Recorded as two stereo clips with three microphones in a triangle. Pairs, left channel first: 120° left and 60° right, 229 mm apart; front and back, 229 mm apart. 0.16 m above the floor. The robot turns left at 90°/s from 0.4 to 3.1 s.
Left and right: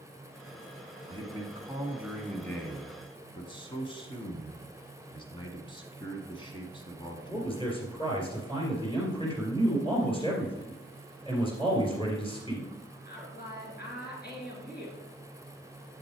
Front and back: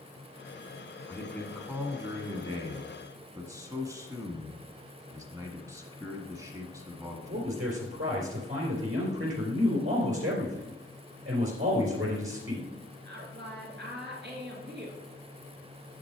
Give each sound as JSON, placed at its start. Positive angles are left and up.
{"t": 1.1, "sound": "a man speaking", "azimuth_deg": -50, "distance_m": 1.3}
{"t": 7.3, "sound": "a man speaking", "azimuth_deg": -175, "distance_m": 3.5}
{"t": 13.0, "sound": "a woman speaking", "azimuth_deg": 155, "distance_m": 2.5}